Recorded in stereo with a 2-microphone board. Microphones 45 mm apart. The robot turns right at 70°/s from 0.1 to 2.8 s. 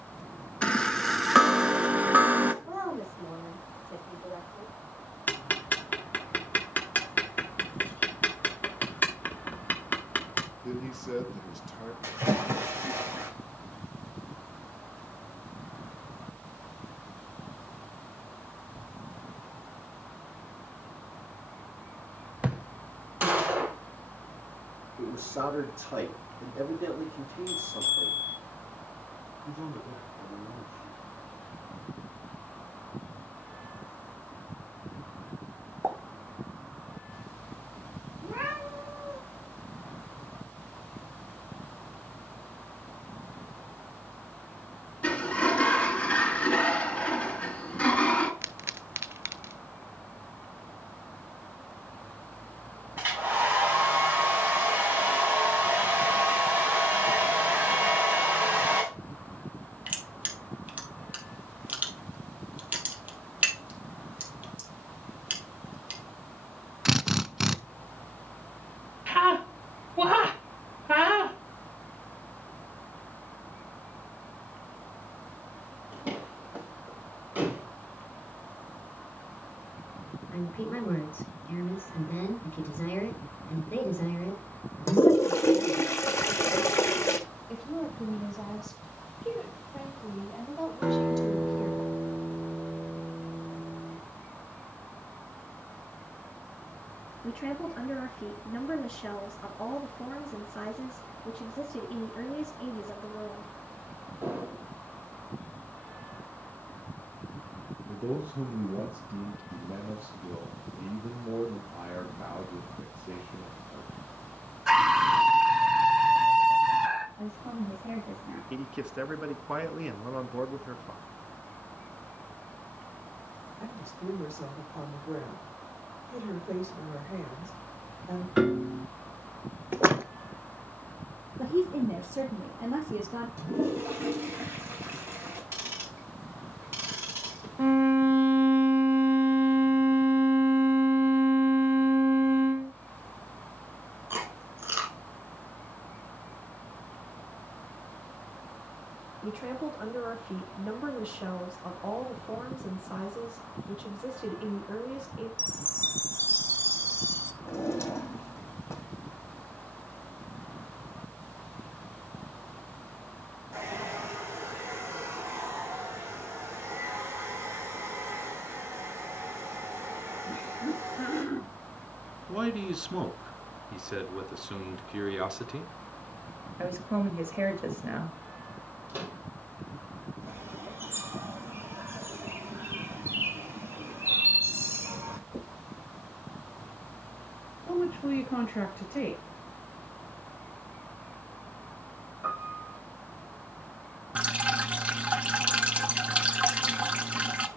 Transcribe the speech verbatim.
Well, Miss Moore, said he directly. Then he said that his time... It was soldered tight and evidently contained something. Who's on the deck? I don't know. I repeat my words, Aramis, and then, if you desire it, and if they desire it, if your opinion is asked, give it frankly and without wishing to appear. We trampled under our feet numberless shells of all the forms and sizes which existed in the earliest ages of the world. For those whom we once deemed to be men of skill, they even more than I are bowed with vexation of heart. I was combing his hair just now. Katie kissed everybody quietly and went on board with her father. Agnes threw herself upon the ground, hid her face with her hands, and... But he's in there, certainly, unless he has gone... We trampled under our feet numberless shells of all the forms and sizes which existed in the earliest ages. Why do you smoke? He said with assumed curiosity. I was combing his hair just now. How much will you contract to take?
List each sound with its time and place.
0.6 s a chime: 135° left, 0.9 m; by 2.5 s 90° right, 0.9 m
2.6 s a woman speaking: 70° right (ahead or behind), 6.5 m; by 5.2 s 75° right (ahead or behind), 6.5 m
5.3 s ticking: 40° left (ahead or behind), 1.5 m
10.6 s a man speaking: 5° right (ahead or behind), 2.5 m
12.0 s a splash: 90° right, 8 m
18.8 s a thud: 25° right (ahead or behind), 0.8 m
23.2 s a gunshot: 45° right (ahead or behind), 4.5 m
25.0 s a man speaking: 70° right (ahead or behind), 6 m
27.5 s a bell: 80° right, 5.5 m
29.4 s a man speaking: 75° right (ahead or behind), 6.5 m
35.8 s a pop: 85° right, 3 m
38.2 s a cat meowing: 70° right (ahead or behind), 3.5 m
45.0 s a sliding door: 30° left (ahead or behind), 1.5 m
48.4 s a pop: 60° right (ahead or behind), 0.5 m
53.0 s a hair dryer: 50° right (ahead or behind), 5.5 m
59.9 s crushing: 35° right (ahead or behind), 2 m
66.8 s a drill: 10° right (ahead or behind), 0.5 m
69.1 s a scream: 40° right (ahead or behind), 2.5 m
75.9 s a door slam: 40° right (ahead or behind), 4 m
80.3 s a woman speaking: 40° left (ahead or behind), 2.0 m
84.9 s a toilet flushing: 85° left, 1.3 m
87.5 s a woman speaking: 10° left (ahead or behind), 4 m
90.8 s a guitar: 20° right (ahead or behind), 1.9 m
97.2 s a woman speaking: 15° left (ahead or behind), 2 m
104.2 s an explosion: 60° right (ahead or behind), 4.5 m
107.9 s a man speaking: 50° right (ahead or behind), 4 m
114.7 s a scream: 15° right (ahead or behind), 1.2 m
117.2 s a woman speaking: 75° right (ahead or behind), 5.5 m
118.5 s a man speaking: 20° right (ahead or behind), 1.1 m
123.6 s a woman speaking: 75° right (ahead or behind), 5 m
128.4 s a piano: 15° right (ahead or behind), 0.7 m
129.7 s a splash: 50° right (ahead or behind), 0.7 m
131.4 s a woman speaking: 65° right (ahead or behind), 4 m
133.4 s a toilet flushing: 60° right (ahead or behind), 7 m
135.5 s ticking: 60° right (ahead or behind), 4.5 m
137.6 s a violin: 45° right (ahead or behind), 0.5 m
144.1 s chewing: 60° right (ahead or behind), 3.5 m
149.2 s a woman speaking: 30° right (ahead or behind), 3.5 m
155.4 s a chime: 55° left (ahead or behind), 0.8 m
157.4 s a drawer: 80° left, 1.4 m
163.5 s a hair dryer: 75° right (ahead or behind), 5 m
170.2 s laughter: 45° left (ahead or behind), 1.5 m
172.3 s a man speaking: 15° right (ahead or behind), 1.1 m
176.6 s a woman speaking: 55° right (ahead or behind), 2 m
178.9 s a microwave: 50° right (ahead or behind), 3 m
180.2 s a bird: 60° right (ahead or behind), 0.9 m
185.3 s knocking: 60° right (ahead or behind), 6 m
187.7 s a woman speaking: 40° left (ahead or behind), 1.8 m
192.2 s a piano: 50° right (ahead or behind), 3 m
194.2 s dripping: 30° right (ahead or behind), 0.9 m